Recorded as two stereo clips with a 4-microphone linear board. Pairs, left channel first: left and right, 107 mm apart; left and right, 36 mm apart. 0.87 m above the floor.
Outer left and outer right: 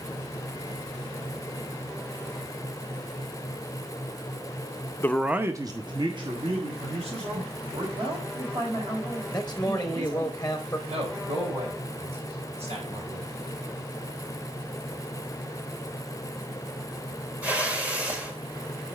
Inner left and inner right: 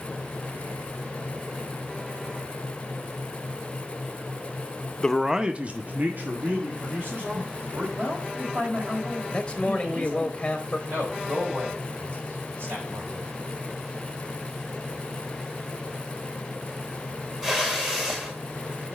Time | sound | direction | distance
5.0 | a man speaking | 25° left (ahead or behind) | 0.6 m
8.0 | a woman speaking | 55° right (ahead or behind) | 4.5 m
9.3 | a man speaking | 10° left (ahead or behind) | 0.9 m
10.9 | a man speaking | 70° right (ahead or behind) | 4.5 m
17.4 | a whoosh | 15° right (ahead or behind) | 1.6 m